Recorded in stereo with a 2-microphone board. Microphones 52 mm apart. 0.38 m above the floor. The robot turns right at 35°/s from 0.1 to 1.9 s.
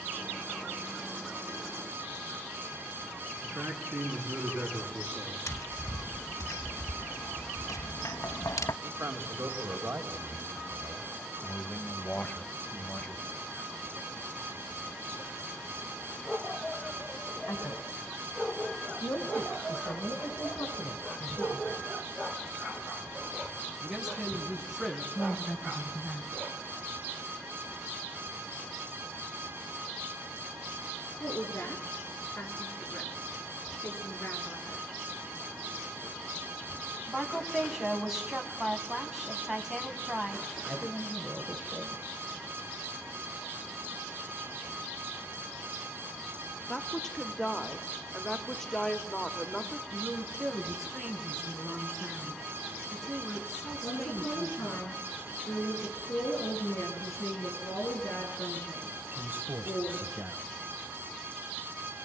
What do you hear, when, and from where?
3.4 s a man speaking: 40° right (ahead or behind), 5 m
5.5 s tapping: 85° left, 0.5 m
8.8 s a man speaking: 50° right (ahead or behind), 2 m
11.4 s a man speaking: 20° left (ahead or behind), 1.5 m
17.5 s a woman speaking: 65° left (ahead or behind), 2.5 m
23.8 s a man speaking: 5° right (ahead or behind), 3.5 m
25.1 s a woman speaking: 5° right (ahead or behind), 2.5 m
31.2 s a woman speaking: 40° left (ahead or behind), 5.5 m
37.1 s a woman speaking: 10° right (ahead or behind), 3 m
40.7 s a woman speaking: 25° right (ahead or behind), 7 m
46.7 s a woman speaking: 10° left (ahead or behind), 1.0 m
49.9 s a woman speaking: 5° left (ahead or behind), 5 m
53.8 s a woman speaking: 60° left (ahead or behind), 8 m
59.1 s a man speaking: 45° right (ahead or behind), 1.5 m